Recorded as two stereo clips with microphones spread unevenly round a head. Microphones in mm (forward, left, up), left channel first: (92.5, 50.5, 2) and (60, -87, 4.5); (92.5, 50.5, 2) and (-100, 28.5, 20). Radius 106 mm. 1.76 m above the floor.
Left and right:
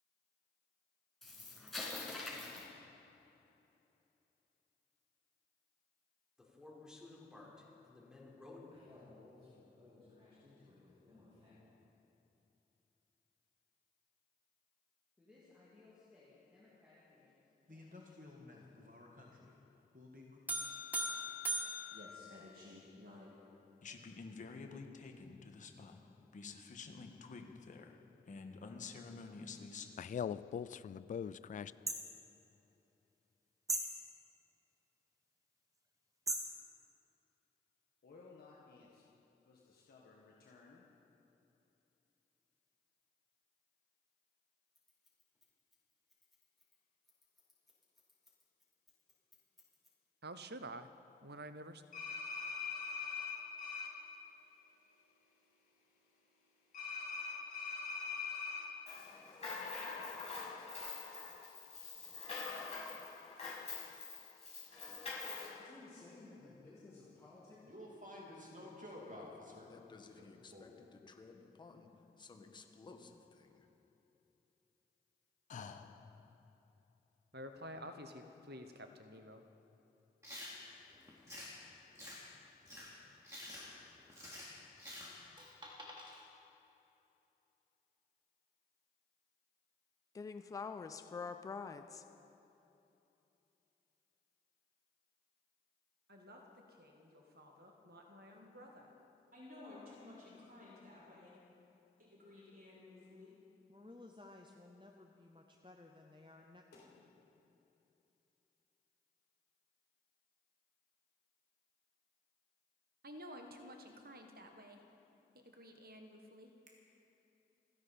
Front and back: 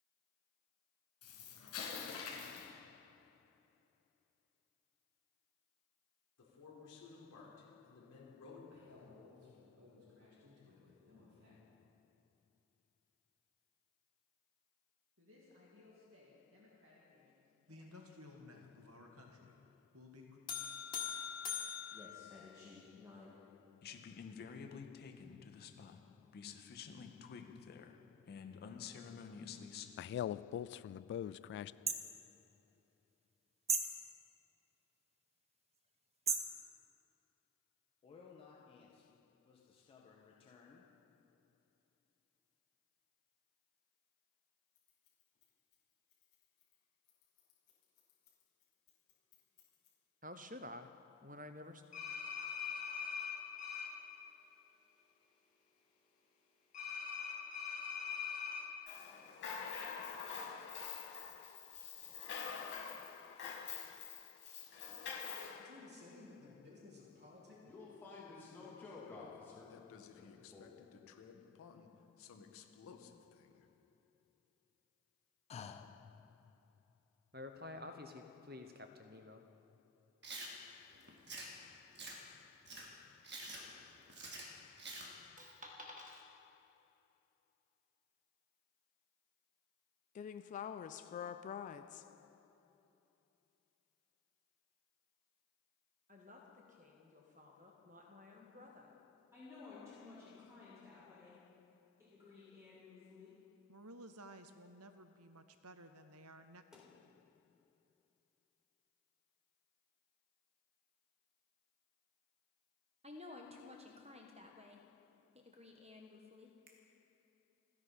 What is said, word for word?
The four were soon embarked, and the men rowed ahead. To this ideal state of democratic nations, the industrial map of our country will be... Yes, Medici, nine. He should be invariably taken to the spot, be sufficiently twigged there, and unceremoniously... A hail of bolts from the bows crashed... Oil not ants, was the stubborn return. How should I, when I never... As if he expected to tread upon some explosive thing. My reply obviously please, Captain Nemo. Getting flowers for our brides. I love the king, your father, like my own brother. I know I'm too much inclined that way, agreed Anne ruefully. Marilla's eyes will never be much better than they are now. I know I'm too much inclined that way, agreed Anne ruefully.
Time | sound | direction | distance
1.2 | an explosion | 10° right | 4.5 m
6.4 | a man speaking | 20° right | 4.5 m
8.7 | a man speaking | 170° right | 6 m
15.2 | a man speaking | 175° left | 2.5 m
17.7 | a man speaking | 155° right | 1.5 m
20.5 | a buzzer | 45° right | 1.4 m
21.9 | a man speaking | 100° right | 1.9 m
23.8 | a man speaking | 45° left | 1.6 m
30.0 | a man speaking | 40° left | 0.5 m
31.9 | hammering | 155° right | 0.6 m
38.0 | a man speaking | 70° left | 1.7 m
44.8 | scissors | 15° right | 5 m
50.2 | a man speaking | 115° right | 0.5 m
51.9 | typing on a keyboard | 60° left | 7 m
58.9 | a rattle | 35° left | 6.5 m
65.6 | a man speaking | 155° left | 3.5 m
67.7 | a man speaking | 75° right | 3 m
69.7 | a man speaking | 20° left | 1.6 m
75.5 | breathing | 65° left | 0.9 m
77.3 | a man speaking | 125° right | 0.8 m
80.2 | chewing | 175° right | 1.7 m
85.4 | a dropped coin | 155° right | 1.4 m
90.2 | a woman speaking | 30° left | 0.5 m
96.1 | a man speaking | 120° right | 1.6 m
99.3 | a woman speaking | 95° right | 7 m
103.7 | a woman speaking | 175° right | 0.5 m
106.7 | a thud | 100° left | 3.5 m
113.0 | a woman speaking | 115° right | 1.2 m
116.7 | a finger snap | 135° right | 1.5 m